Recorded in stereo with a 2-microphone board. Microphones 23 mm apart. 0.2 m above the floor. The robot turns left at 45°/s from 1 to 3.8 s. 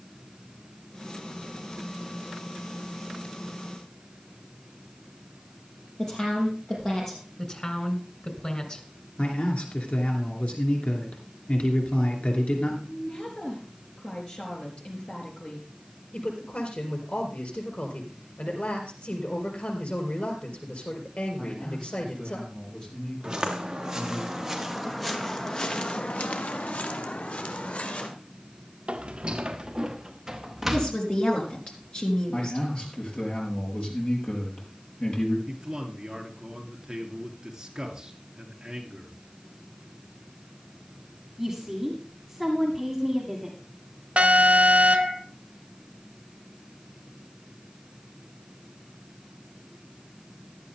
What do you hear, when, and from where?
6.0 s a woman speaking: 30° left (ahead or behind), 5 m
7.4 s a woman speaking: 40° left (ahead or behind), 1.9 m
9.2 s a man speaking: 65° left (ahead or behind), 2.5 m
12.9 s a woman speaking: 55° left (ahead or behind), 4 m
16.1 s a woman speaking: 70° left (ahead or behind), 4.5 m
21.4 s a man speaking: 30° left (ahead or behind), 6 m
23.2 s footsteps: 25° right (ahead or behind), 3.5 m; by 28.1 s 70° left (ahead or behind), 3 m
28.9 s footsteps: 50° right (ahead or behind), 1.3 m; by 30.9 s 5° right (ahead or behind), 1.8 m
30.7 s a woman speaking: 50° left (ahead or behind), 3.5 m
32.3 s a man speaking: 45° left (ahead or behind), 4.5 m
35.5 s a man speaking: 20° right (ahead or behind), 3 m
41.4 s a woman speaking: 10° right (ahead or behind), 1.9 m
44.2 s an alarm: 55° right (ahead or behind), 1.3 m